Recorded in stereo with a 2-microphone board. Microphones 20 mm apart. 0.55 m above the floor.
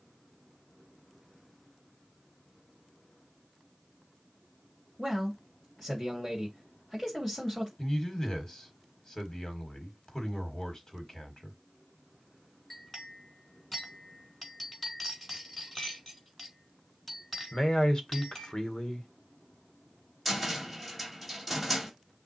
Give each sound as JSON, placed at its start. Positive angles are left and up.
{"t": 5.0, "sound": "a man speaking", "side_deg": 20, "distance_m": 3.0}
{"t": 7.8, "sound": "a man speaking", "side_deg": 25, "distance_m": 1.8}
{"t": 12.7, "sound": "a clink", "side_deg": 10, "distance_m": 3.5}
{"t": 17.5, "sound": "a man speaking", "side_deg": 40, "distance_m": 1.4}
{"t": 20.2, "sound": "a cupboard door", "side_deg": 0, "distance_m": 2.0}